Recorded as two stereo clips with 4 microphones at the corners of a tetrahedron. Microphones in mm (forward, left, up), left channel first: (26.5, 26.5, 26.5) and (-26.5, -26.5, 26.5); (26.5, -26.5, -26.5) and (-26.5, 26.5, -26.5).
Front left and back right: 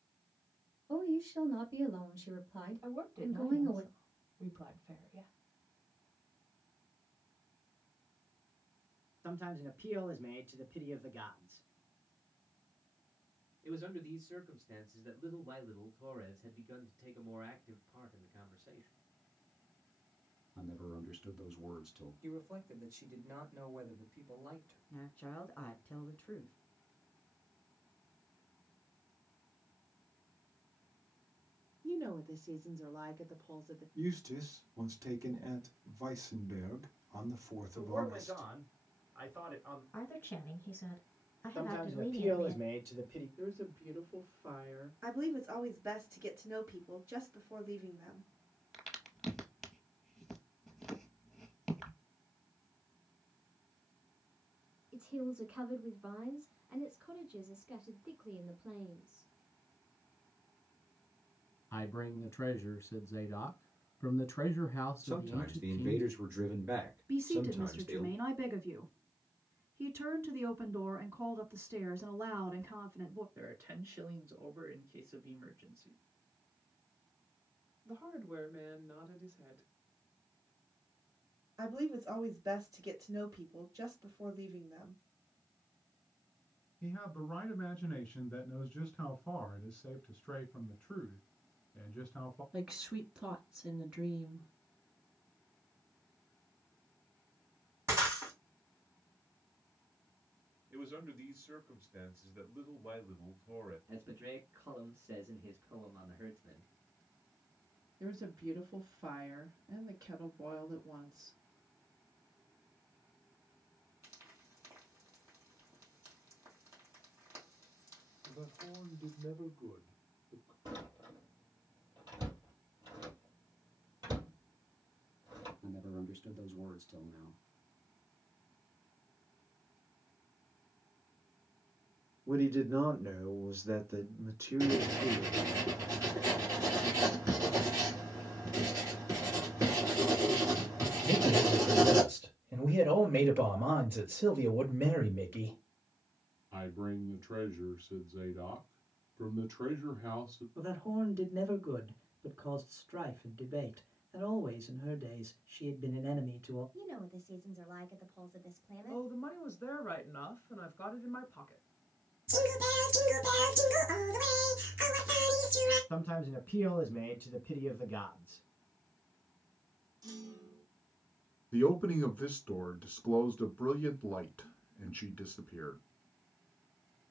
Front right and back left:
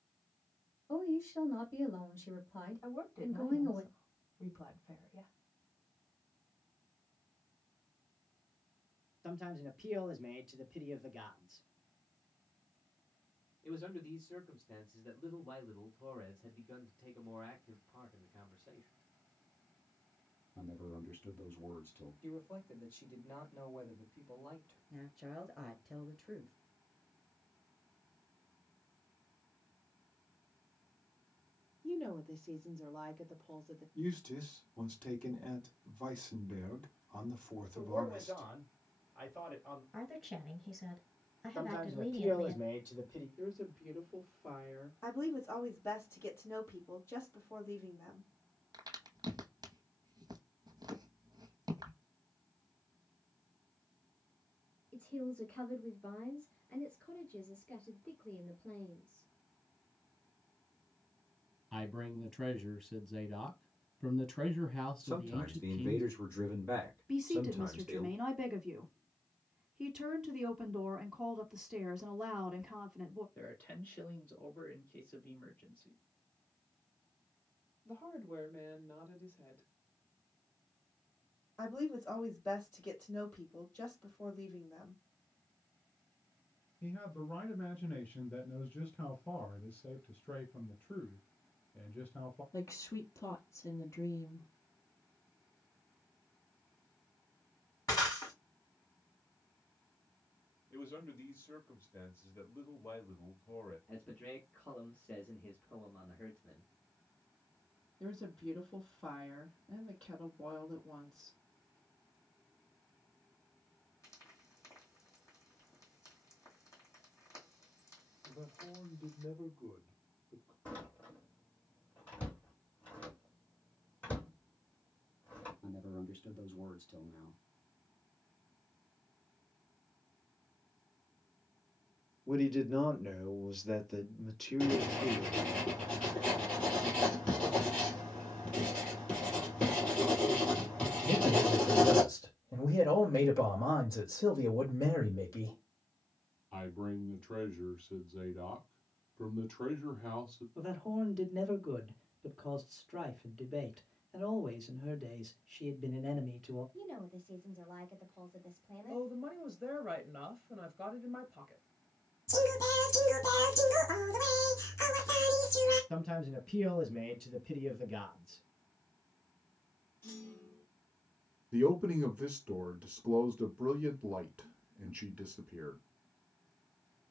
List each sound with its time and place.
0.9 s a woman speaking: 95° right, 2.5 m
2.8 s a woman speaking: 95° right, 3 m
9.2 s a man speaking: 150° right, 1.2 m
13.6 s a man speaking: 115° right, 2.5 m
20.6 s a man speaking: 60° right, 1.3 m
22.2 s a man speaking: 100° right, 2 m
24.9 s a woman speaking: 40° left, 1.1 m
31.8 s a woman speaking: 120° right, 1.4 m
34.0 s a man speaking: 110° right, 2.0 m
37.8 s a man speaking: 155° right, 1.9 m
39.9 s a woman speaking: 40° left, 1.3 m
41.5 s a man speaking: 105° right, 3 m
43.4 s a woman speaking: 135° right, 1.8 m
45.0 s a woman speaking: 90° right, 2.5 m
48.7 s a crack: 135° left, 0.8 m
54.9 s a woman speaking: 85° right, 1.1 m
61.7 s a man speaking: 30° left, 1.2 m
65.0 s a man speaking: 85° right, 2.5 m
67.1 s a woman speaking: 150° right, 1.3 m
73.3 s a man speaking: 105° right, 2.5 m
77.8 s a woman speaking: 90° right, 1.6 m
81.6 s a woman speaking: 110° right, 2.5 m
86.8 s a man speaking: 25° right, 1.6 m
92.5 s a woman speaking: 65° right, 1.7 m
97.9 s breaking glass: 90° right, 3 m
100.7 s a man speaking: 90° right, 1.8 m
103.9 s a man speaking: 105° right, 1.3 m
108.0 s a woman speaking: 120° right, 3 m
114.0 s frying: 90° right, 3 m
118.2 s a man speaking: 105° right, 2 m
120.7 s a door slam: 115° right, 3 m
125.6 s a man speaking: 105° right, 1.9 m
132.3 s a man speaking: 130° right, 1.3 m
134.6 s writing: 110° right, 2.5 m
141.0 s a man speaking: 80° right, 3.5 m
146.5 s a man speaking: 115° right, 2.0 m
150.6 s a man speaking: 135° right, 1.7 m
156.7 s a woman speaking: 100° right, 2.0 m
158.9 s a woman speaking: 45° left, 1.1 m
162.3 s singing: 80° right, 2 m
165.9 s a man speaking: 25° left, 1.6 m
170.0 s a clunk: 105° right, 2.5 m
171.5 s a man speaking: 90° left, 1.3 m